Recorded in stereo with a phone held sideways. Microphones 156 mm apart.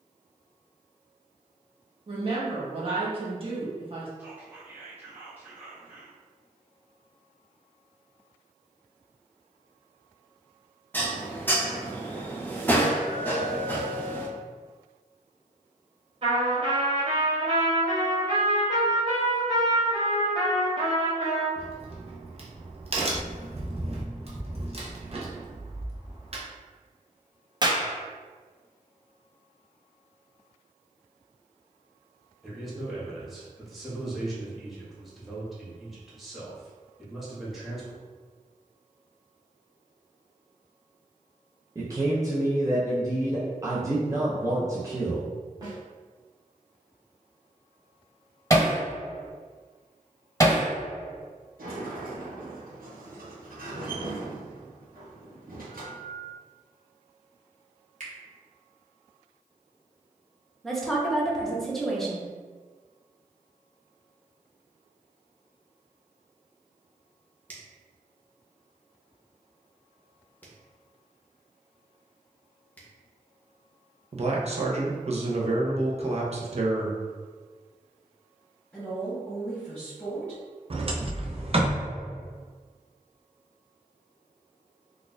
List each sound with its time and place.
2.1 s a woman speaking: 40° right (ahead or behind), 1.1 m
4.2 s whispering: 10° right (ahead or behind), 0.8 m
10.9 s dishes clattering: 15° left (ahead or behind), 0.6 m
16.2 s a trumpet: 45° right (ahead or behind), 1.4 m
21.6 s a crack: 45° right (ahead or behind), 0.7 m
27.6 s a clap: 30° right (ahead or behind), 0.6 m
32.4 s a man speaking: centre (ahead or behind), 1.3 m
41.8 s a man speaking: 20° right (ahead or behind), 0.6 m
45.6 s a snare drum: 25° right (ahead or behind), 1.1 m
48.5 s hammering: 25° left (ahead or behind), 1.0 m
51.6 s a sliding door: 80° right, 0.9 m
58.0 s a finger snap: 55° right (ahead or behind), 1.1 m
60.6 s a woman speaking: 5° left (ahead or behind), 0.8 m
67.5 s a finger snap: 10° left (ahead or behind), 0.8 m
74.1 s a man speaking: 50° right (ahead or behind), 0.6 m
78.7 s a woman speaking: 10° left (ahead or behind), 1.2 m
80.7 s a sliding door: 40° right (ahead or behind), 0.5 m